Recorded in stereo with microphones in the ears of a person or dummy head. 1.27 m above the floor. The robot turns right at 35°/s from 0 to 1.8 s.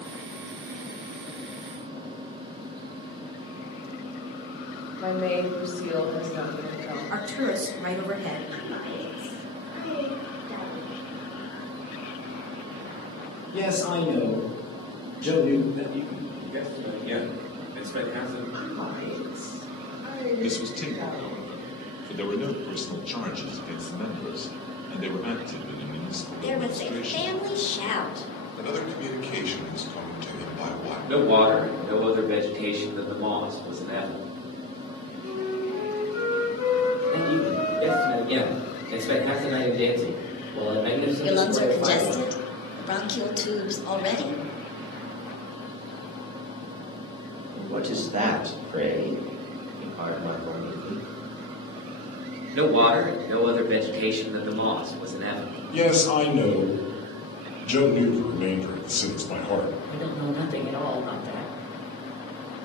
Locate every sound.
5.0 s a woman speaking: 5° left (ahead or behind), 1.1 m
7.1 s a woman speaking: 75° right (ahead or behind), 0.8 m
8.5 s a woman speaking: 20° right (ahead or behind), 1.3 m
13.5 s a man speaking: 15° left (ahead or behind), 0.6 m
15.7 s a man speaking: 50° right (ahead or behind), 0.9 m
18.5 s a woman speaking: 20° right (ahead or behind), 1.6 m
20.4 s a man speaking: centre (ahead or behind), 0.5 m
26.4 s a woman speaking: 35° left (ahead or behind), 0.6 m
28.6 s a man speaking: 35° left (ahead or behind), 1.2 m
31.1 s a man speaking: 50° right (ahead or behind), 0.7 m
35.2 s a flute: 40° right (ahead or behind), 1.4 m
37.1 s a man speaking: 25° right (ahead or behind), 1.7 m
41.2 s a woman speaking: 25° left (ahead or behind), 0.7 m
47.5 s a man speaking: 35° right (ahead or behind), 0.6 m
52.5 s a man speaking: 55° right (ahead or behind), 0.6 m
55.7 s a man speaking: 35° left (ahead or behind), 0.7 m
59.9 s a man speaking: 15° left (ahead or behind), 1.7 m